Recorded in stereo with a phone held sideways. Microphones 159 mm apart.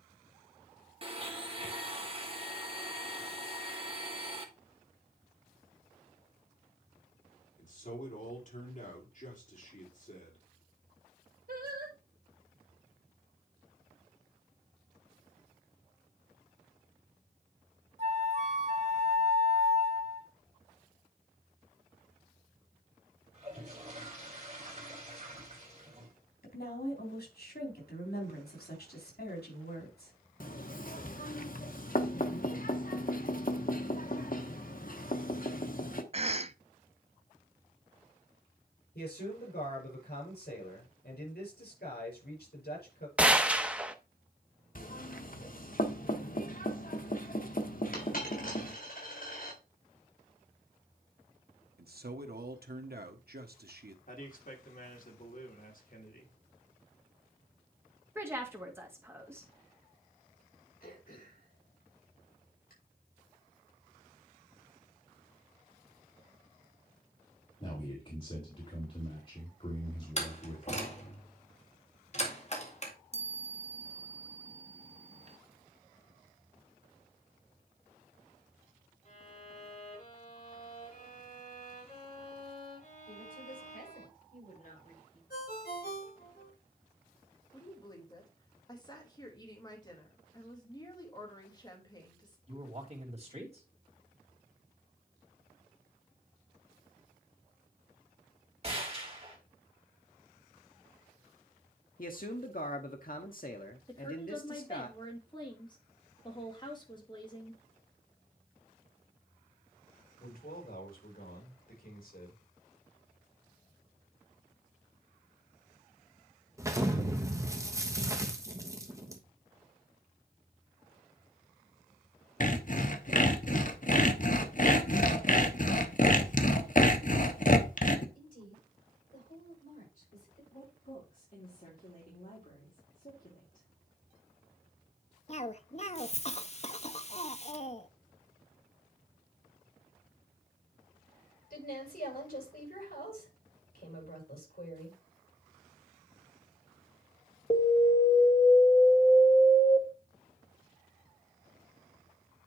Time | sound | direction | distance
1.0 | a blender | 35° right (ahead or behind) | 1.4 m
7.6 | a man speaking | 50° left (ahead or behind) | 4 m
11.5 | singing | 65° right (ahead or behind) | 2.5 m
18.0 | a flute | 45° right (ahead or behind) | 0.9 m
23.3 | a toilet flushing | 45° right (ahead or behind) | 3 m
26.4 | a woman speaking | 80° left | 3.5 m
30.4 | knocking | 60° left (ahead or behind) | 0.9 m
36.1 | a cough | 40° right (ahead or behind) | 0.5 m
39.0 | a man speaking | 85° left | 5.5 m
43.2 | a gunshot | 5° right (ahead or behind) | 0.7 m
44.8 | knocking | 60° left (ahead or behind) | 0.9 m
47.9 | a dropped coin | 65° left (ahead or behind) | 3.5 m
51.8 | a man speaking | 80° right | 1.1 m
54.1 | a man speaking | 60° left (ahead or behind) | 2.5 m
58.1 | a woman speaking | 15° right (ahead or behind) | 2.0 m
60.8 | throat clearing | 65° left (ahead or behind) | 4.5 m
67.6 | a man speaking | 40° left (ahead or behind) | 3.5 m
70.2 | a door slam | 45° left (ahead or behind) | 2 m
73.1 | a chime | 40° right (ahead or behind) | 0.9 m
79.0 | a violin | 50° left (ahead or behind) | 4.5 m
83.1 | a woman speaking | 60° left (ahead or behind) | 6.5 m
85.3 | a ringtone | 80° left | 5.5 m
87.5 | a woman speaking | 25° left (ahead or behind) | 3 m
92.5 | a man speaking | 40° right (ahead or behind) | 3 m
98.6 | a gunshot | 40° right (ahead or behind) | 3 m
102.0 | a man speaking | 60° left (ahead or behind) | 0.9 m
103.9 | a woman speaking | 30° left (ahead or behind) | 2.5 m
110.2 | a man speaking | 65° left (ahead or behind) | 5 m
116.6 | an explosion | 20° right (ahead or behind) | 1.3 m
122.4 | sawing | 55° left (ahead or behind) | 0.9 m
128.2 | a woman speaking | 60° left (ahead or behind) | 6.5 m
130.5 | a woman speaking | 55° left (ahead or behind) | 3.5 m
135.3 | a cough | 45° left (ahead or behind) | 0.7 m
141.5 | a woman speaking | 70° left (ahead or behind) | 6.5 m
147.5 | an alarm | 25° left (ahead or behind) | 1.7 m